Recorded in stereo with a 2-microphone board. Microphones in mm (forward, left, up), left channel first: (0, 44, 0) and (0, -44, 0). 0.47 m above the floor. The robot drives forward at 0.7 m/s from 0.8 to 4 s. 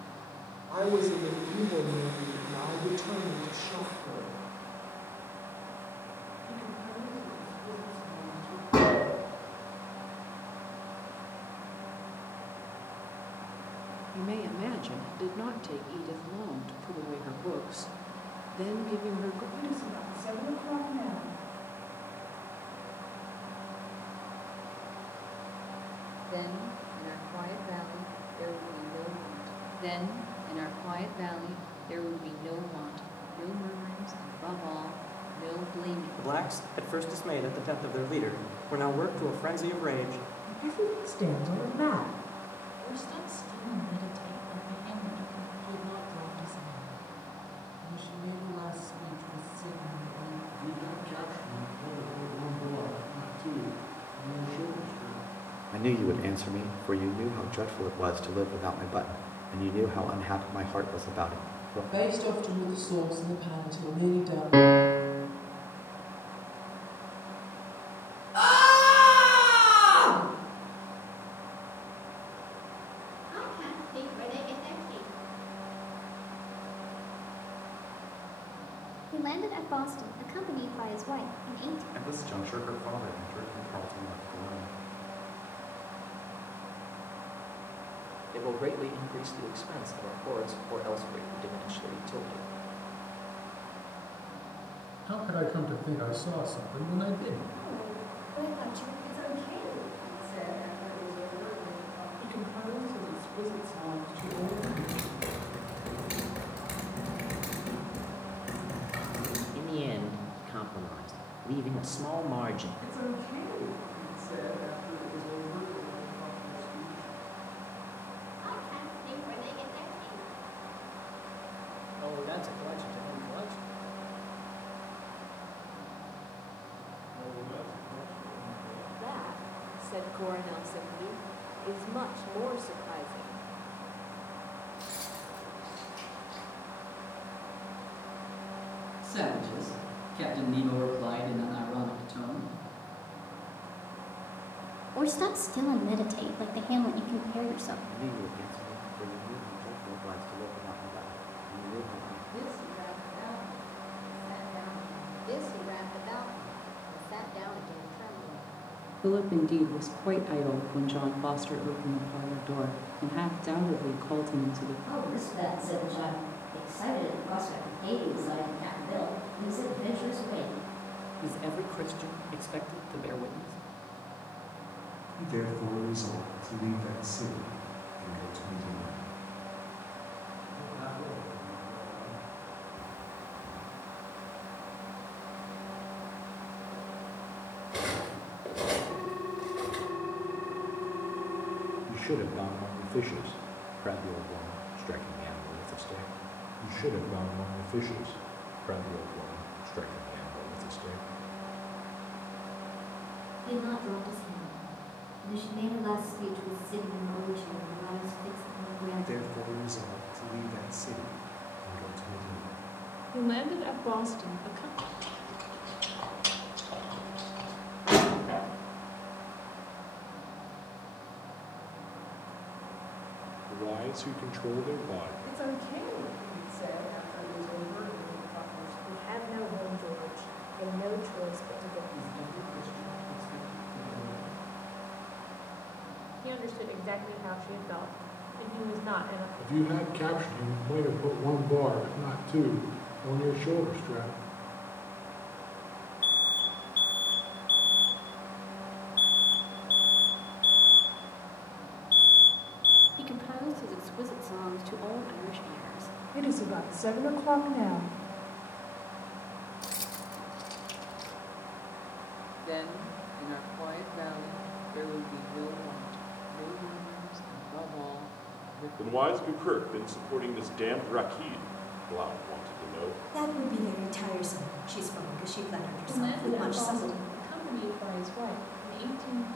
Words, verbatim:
I was in an evil movie, and I determined to shock her. You may imagine it did not take Edith long to put away her books, then giving her... It is about seven o'clock now. Then, in our quiet valley, there would be no want. Then, in our quiet valley, there would be no want, no murmurings, and above all, no blaming. The blacks, at first dismayed at the death of their leader, were now worked to a frenzy of rage. Everything stands on a map. We're stuck still and meditate like the hammer did not drop his hand. And she made the last speech with sitting and we don't judge me for one boy, not two, and then shouldn't. I knew you would answer me, for you knew how dreadful it was to live without my button, and you knew how unhappy my heart was about it. But based often with the source and the palate are nearly done. Ah! I can't think where they get their teeth. He landed at Boston, accompanied by his wife, in eighteen. At this juncture, her father entered and Carlton left the room. It will greatly increase the expense of our courts, or else greatly diminish their utility. How could I come to think I saw something when I didn't? Oh, but I thought you it's okay, I said after it was over. He compares his exquisite songs to old. In the end, compromised, leaving a small margin. It's okay, he said after it was over. Oh, that's a collection to home collection. That, said Coronel simply, is much more surprising. Savages, Captain Nemo replied in an ironic tone. Or stop still and meditate like the Hamlet you compare yourself. I knew you would answer me, for you knew how dreadful it was to live without my button. This he wrapped about me, and sat down. This he wrapped about me, and sat down again trembling. Philip indeed was quite idle when John Foster opened the parlor door, and half-doubtedly called him into the... Oh, Miss Beth, said John, excited at the prospect of aiding his life in Captain Bill in his adventurous way. Is every Christian expected to bear witness? He therefore resolved to leave that city and go to Medina. You should have gone among the fishes, cried the old woman, striking the animal with a stick. You should have gone among the fishes, cried the old woman, striking the animal with a stick. He had not dropped his hand, and as she made her last speech was sitting in her old chair, her eyes fixed on the ground. Therefore resolved to leave that city and go to Medina. He landed at Boston, a country. Wise who control their body. It's okay, he said after it was over. We have no home, George, and no choice but to go. He understood exactly how she had felt, and he was not in a... If you had captured him, you might have put one bar, if not two, on your shoulder strap. He composed his exquisite songs to old Irish airs. It is about seven o'clock now. Then, in our quiet valley, there would be no want, no rumors, and above all... Then why is Buccleuch been supporting this damned Rakeen? Blount wanted to know. That would be very tiresome, she spoke as she flattered herself with much subtlety. Accompanied by his wife in eighteen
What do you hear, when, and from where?
0.7 s a woman speaking: 50° right (ahead or behind), 1.9 m; by 4.3 s 40° right (ahead or behind), 2.5 m
6.5 s a woman speaking: 50° left (ahead or behind), 6 m
8.7 s a gunshot: 55° left (ahead or behind), 6 m
14.1 s a woman speaking: 5° right (ahead or behind), 0.9 m
19.6 s a woman speaking: 10° right (ahead or behind), 3 m
26.3 s a woman speaking: 40° right (ahead or behind), 1.0 m
29.8 s a woman speaking: centre (ahead or behind), 0.9 m
36.2 s a man speaking: 35° left (ahead or behind), 1.0 m
40.5 s a woman speaking: 45° left (ahead or behind), 1.9 m
42.8 s a woman speaking: 65° left (ahead or behind), 2 m
45.6 s a woman speaking: 55° right (ahead or behind), 1.8 m
50.5 s a man speaking: 5° left (ahead or behind), 5 m
55.7 s a man speaking: 15° right (ahead or behind), 0.9 m
61.9 s a woman speaking: 65° right (ahead or behind), 2.5 m
64.5 s a piano: 35° right (ahead or behind), 0.5 m
68.3 s a scream: 25° left (ahead or behind), 3.5 m
73.3 s a woman speaking: 10° left (ahead or behind), 6.5 m
79.1 s a woman speaking: 35° left (ahead or behind), 1.0 m
81.9 s a man speaking: 20° left (ahead or behind), 1.4 m
88.3 s a man speaking: 15° right (ahead or behind), 1.2 m
95.1 s a man speaking: 60° right (ahead or behind), 2.0 m
97.6 s a woman speaking: 65° left (ahead or behind), 2.5 m
99.0 s a woman speaking: 25° left (ahead or behind), 4 m
102.2 s a woman speaking: 30° right (ahead or behind), 2.5 m
104.2 s typing on a keyboard: 10° right (ahead or behind), 4 m
109.5 s a man speaking: 5° right (ahead or behind), 0.8 m
112.8 s a woman speaking: 35° left (ahead or behind), 3.5 m
118.4 s a woman speaking: 20° right (ahead or behind), 3.5 m
122.0 s a man speaking: 35° right (ahead or behind), 1.2 m
127.1 s a man speaking: 30° left (ahead or behind), 5 m
128.9 s a woman speaking: 25° right (ahead or behind), 1.2 m
134.7 s keys jangling: 50° left (ahead or behind), 6 m
139.0 s a man speaking: centre (ahead or behind), 5.5 m
144.9 s a woman speaking: 30° left (ahead or behind), 1.1 m
147.9 s a man speaking: 20° right (ahead or behind), 0.9 m
152.3 s a woman speaking: 35° left (ahead or behind), 4 m
155.3 s a woman speaking: 50° left (ahead or behind), 1.8 m
159.0 s a woman speaking: 10° left (ahead or behind), 0.7 m
164.9 s a woman speaking: 35° left (ahead or behind), 4 m
171.2 s a man speaking: 20° left (ahead or behind), 1.2 m
175.2 s a man speaking: 50° left (ahead or behind), 3.5 m
180.4 s a man speaking: 5° left (ahead or behind), 5 m
182.8 s cutlery clinking: 5° right (ahead or behind), 4.5 m
188.9 s a ringtone: centre (ahead or behind), 1.6 m
191.9 s a man speaking: 25° left (ahead or behind), 0.9 m
196.6 s a man speaking: 35° left (ahead or behind), 1.5 m
203.4 s a woman speaking: 5° right (ahead or behind), 4 m
208.9 s a man speaking: 35° left (ahead or behind), 1.7 m
213.1 s a woman speaking: 40° left (ahead or behind), 1.1 m
214.8 s chewing: 30° right (ahead or behind), 1.9 m
217.8 s crushing: 30° left (ahead or behind), 7 m
223.5 s a man speaking: centre (ahead or behind), 0.9 m
225.2 s a woman speaking: 35° left (ahead or behind), 2 m
228.9 s a woman speaking: 30° right (ahead or behind), 1.5 m
231.9 s a man speaking: 10° left (ahead or behind), 4.5 m
236.2 s a woman speaking: 40° right (ahead or behind), 1.3 m
239.4 s a man speaking: 20° left (ahead or behind), 1.2 m
246.0 s an alarm: 20° left (ahead or behind), 1.3 m
253.0 s a woman speaking: 5° right (ahead or behind), 1.2 m
256.1 s a woman speaking: 30° left (ahead or behind), 1.5 m
259.6 s keys jangling: 50° left (ahead or behind), 0.9 m
262.4 s a woman speaking: 40° left (ahead or behind), 0.9 m
268.8 s a man speaking: 10° right (ahead or behind), 1.2 m
273.1 s a woman speaking: centre (ahead or behind), 3 m
275.9 s a woman speaking: 35° right (ahead or behind), 2.5 m